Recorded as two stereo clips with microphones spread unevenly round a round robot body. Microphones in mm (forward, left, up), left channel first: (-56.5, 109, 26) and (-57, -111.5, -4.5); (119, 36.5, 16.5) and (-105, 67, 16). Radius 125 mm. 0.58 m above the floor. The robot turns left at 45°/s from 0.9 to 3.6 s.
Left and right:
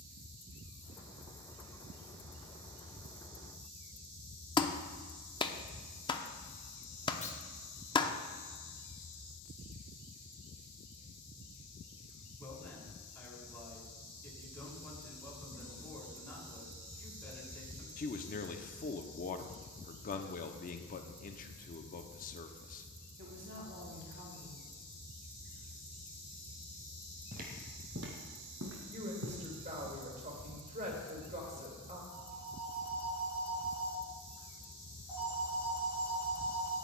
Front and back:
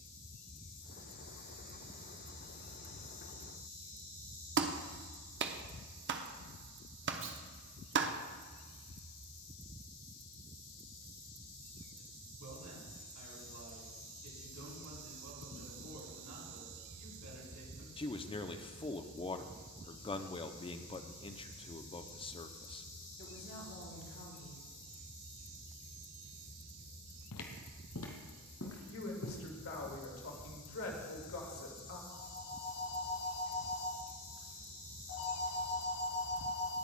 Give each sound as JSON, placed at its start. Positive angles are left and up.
{"t": 4.6, "sound": "a clap", "azimuth_deg": 160, "distance_m": 0.8}
{"t": 7.2, "sound": "a clunk", "azimuth_deg": 150, "distance_m": 1.7}
{"t": 12.4, "sound": "a man speaking", "azimuth_deg": 175, "distance_m": 5.5}
{"t": 18.0, "sound": "a man speaking", "azimuth_deg": 45, "distance_m": 0.7}
{"t": 23.2, "sound": "a woman speaking", "azimuth_deg": -50, "distance_m": 3.0}
{"t": 27.3, "sound": "footsteps", "azimuth_deg": -30, "distance_m": 1.1}
{"t": 28.9, "sound": "a woman speaking", "azimuth_deg": -35, "distance_m": 2.0}
{"t": 32.1, "sound": "a phone ringing", "azimuth_deg": -10, "distance_m": 5.0}